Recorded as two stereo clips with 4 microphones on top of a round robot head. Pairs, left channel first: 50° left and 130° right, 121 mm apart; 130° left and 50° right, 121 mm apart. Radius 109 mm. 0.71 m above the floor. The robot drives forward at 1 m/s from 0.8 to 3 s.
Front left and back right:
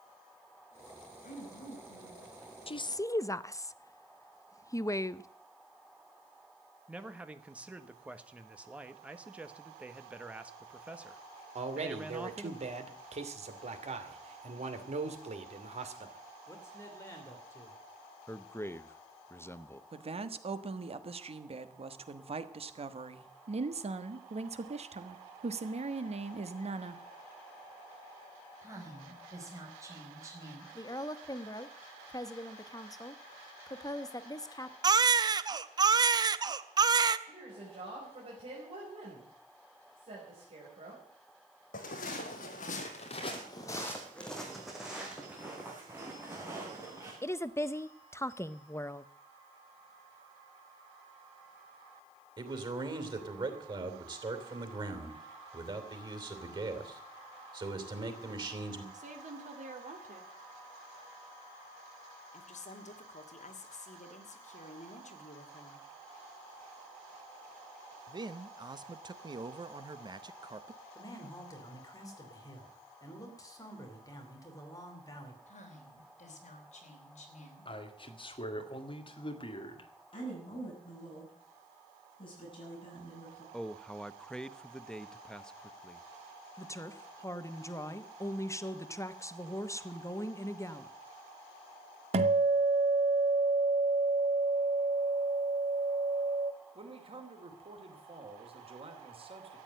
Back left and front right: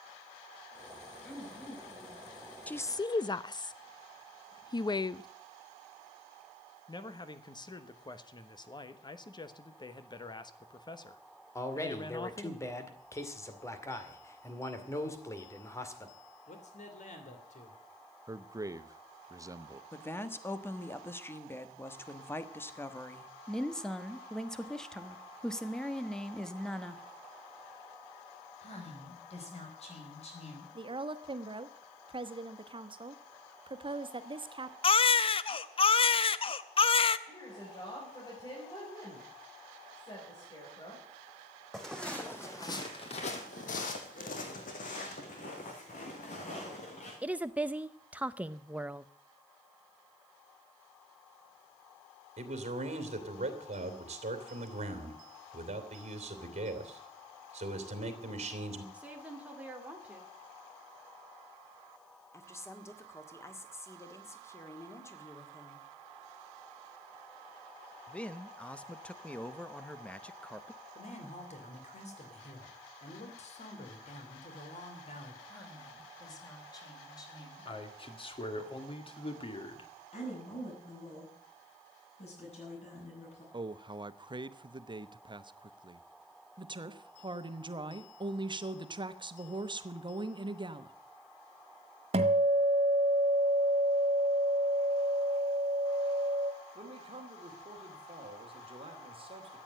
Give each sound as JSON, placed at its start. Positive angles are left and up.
{"t": 1.2, "sound": "a woman speaking", "azimuth_deg": 45, "distance_m": 7.0}
{"t": 2.7, "sound": "a woman speaking", "azimuth_deg": 55, "distance_m": 0.7}
{"t": 6.9, "sound": "a man speaking", "azimuth_deg": 155, "distance_m": 1.4}
{"t": 11.6, "sound": "a man speaking", "azimuth_deg": -160, "distance_m": 2.0}
{"t": 16.5, "sound": "a man speaking", "azimuth_deg": 120, "distance_m": 3.0}
{"t": 18.3, "sound": "a man speaking", "azimuth_deg": -10, "distance_m": 0.8}
{"t": 19.9, "sound": "a woman speaking", "azimuth_deg": -160, "distance_m": 1.3}
{"t": 23.5, "sound": "a woman speaking", "azimuth_deg": -145, "distance_m": 1.4}
{"t": 28.6, "sound": "a woman speaking", "azimuth_deg": 165, "distance_m": 5.0}
{"t": 30.8, "sound": "a woman speaking", "azimuth_deg": -10, "distance_m": 1.3}
{"t": 34.8, "sound": "a baby crying", "azimuth_deg": 175, "distance_m": 0.6}
{"t": 37.3, "sound": "a woman speaking", "azimuth_deg": -170, "distance_m": 5.0}
{"t": 41.7, "sound": "footsteps", "azimuth_deg": 40, "distance_m": 2.5}
{"t": 47.2, "sound": "a woman speaking", "azimuth_deg": 15, "distance_m": 0.6}
{"t": 52.4, "sound": "a man speaking", "azimuth_deg": -80, "distance_m": 3.0}
{"t": 58.9, "sound": "a woman speaking", "azimuth_deg": -130, "distance_m": 2.5}
{"t": 62.3, "sound": "a woman speaking", "azimuth_deg": 65, "distance_m": 2.0}
{"t": 68.1, "sound": "a man speaking", "azimuth_deg": -155, "distance_m": 1.0}
{"t": 71.0, "sound": "a man speaking", "azimuth_deg": 110, "distance_m": 3.5}
{"t": 75.5, "sound": "a woman speaking", "azimuth_deg": 75, "distance_m": 4.5}
{"t": 77.7, "sound": "a man speaking", "azimuth_deg": 90, "distance_m": 2.5}
{"t": 80.1, "sound": "a woman speaking", "azimuth_deg": 100, "distance_m": 9.5}
{"t": 83.5, "sound": "a man speaking", "azimuth_deg": -30, "distance_m": 0.8}
{"t": 86.6, "sound": "a woman speaking", "azimuth_deg": -10, "distance_m": 1.2}
{"t": 92.1, "sound": "a guitar", "azimuth_deg": -95, "distance_m": 1.0}
{"t": 96.8, "sound": "a man speaking", "azimuth_deg": -90, "distance_m": 2.5}